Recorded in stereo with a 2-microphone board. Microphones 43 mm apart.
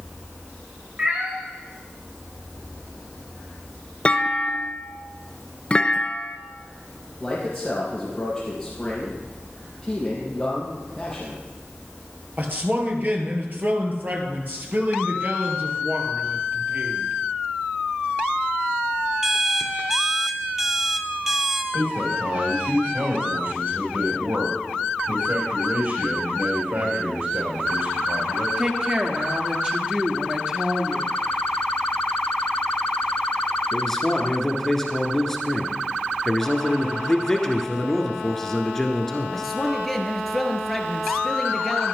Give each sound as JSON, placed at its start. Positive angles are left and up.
{"t": 1.0, "sound": "a cat meowing", "side_deg": -35, "distance_m": 4.5}
{"t": 4.0, "sound": "a clunk", "side_deg": 25, "distance_m": 0.6}
{"t": 7.2, "sound": "a man speaking", "side_deg": 10, "distance_m": 4.0}
{"t": 12.4, "sound": "a man speaking", "side_deg": -45, "distance_m": 2.5}
{"t": 19.2, "sound": "an alarm clock", "side_deg": -10, "distance_m": 1.2}
{"t": 21.7, "sound": "a man speaking", "side_deg": -60, "distance_m": 6.0}
{"t": 28.6, "sound": "a woman speaking", "side_deg": -25, "distance_m": 1.7}
{"t": 33.7, "sound": "a man speaking", "side_deg": 10, "distance_m": 1.4}
{"t": 39.3, "sound": "a man speaking", "side_deg": 5, "distance_m": 1.4}